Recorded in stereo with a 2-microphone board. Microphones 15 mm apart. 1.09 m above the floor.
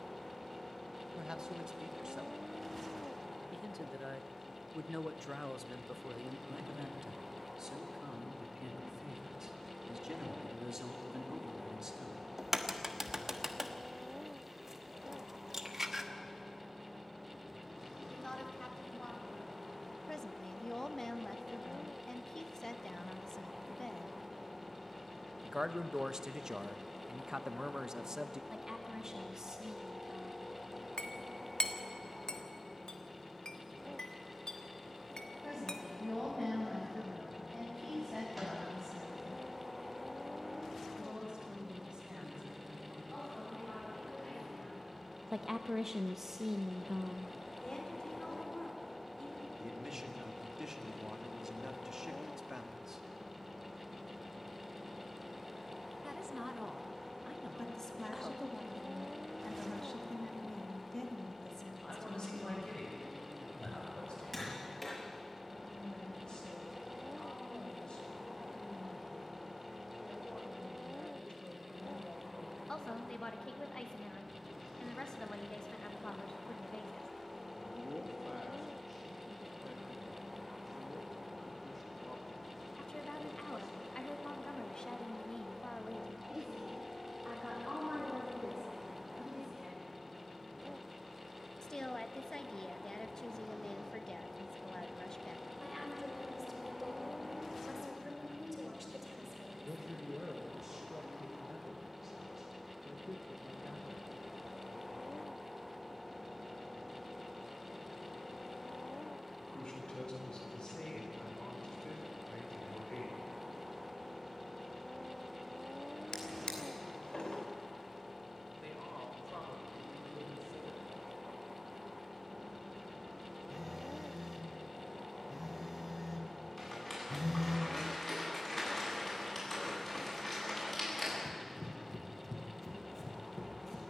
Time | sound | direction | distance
1.1 | a man speaking | 55° right (ahead or behind) | 1.1 m
3.5 | a man speaking | 15° right (ahead or behind) | 0.7 m
6.5 | a man speaking | 40° right (ahead or behind) | 2.5 m
12.4 | a crack | 25° right (ahead or behind) | 1.2 m
18.1 | a woman speaking | 45° left (ahead or behind) | 2.5 m
20.1 | a woman speaking | 35° left (ahead or behind) | 0.7 m
25.4 | a man speaking | 45° right (ahead or behind) | 0.9 m
28.5 | a woman speaking | 45° right (ahead or behind) | 2.5 m
31.0 | a clink | 70° left (ahead or behind) | 1.3 m
35.4 | a woman speaking | 10° left (ahead or behind) | 6.5 m
38.4 | a microwave | 5° right (ahead or behind) | 6.5 m
40.9 | a woman speaking | 55° right (ahead or behind) | 6 m
43.1 | a woman speaking | 15° left (ahead or behind) | 9.5 m
45.3 | a woman speaking | 25° right (ahead or behind) | 0.5 m
47.6 | a woman speaking | 60° left (ahead or behind) | 3.5 m
49.6 | a man speaking | 25° right (ahead or behind) | 1.7 m
56.0 | a woman speaking | 25° right (ahead or behind) | 0.9 m
57.6 | a woman speaking | 35° left (ahead or behind) | 2.5 m
61.8 | a man speaking | 80° left | 6.5 m
64.3 | tapping | 15° left (ahead or behind) | 6.5 m
65.8 | a woman speaking | 75° left (ahead or behind) | 5.5 m
72.7 | a woman speaking | 55° left (ahead or behind) | 1.5 m
77.5 | a man speaking | 5° left (ahead or behind) | 1.8 m
82.8 | a woman speaking | 60° left (ahead or behind) | 1.5 m
86.3 | a woman speaking | 15° right (ahead or behind) | 3.5 m
91.6 | a woman speaking | 40° left (ahead or behind) | 1.1 m
95.6 | a woman speaking | 10° right (ahead or behind) | 4.5 m
99.6 | a man speaking | 15° right (ahead or behind) | 1.4 m
102.8 | a man speaking | 40° left (ahead or behind) | 1.6 m
109.4 | a man speaking | 70° left (ahead or behind) | 4.5 m
116.1 | a drawer | 75° left (ahead or behind) | 3 m
118.6 | a man speaking | 15° left (ahead or behind) | 4 m
123.5 | a phone buzzing | 15° right (ahead or behind) | 3 m
126.6 | a rattle | 15° left (ahead or behind) | 7.5 m
131.2 | running footsteps | centre (ahead or behind) | 2 m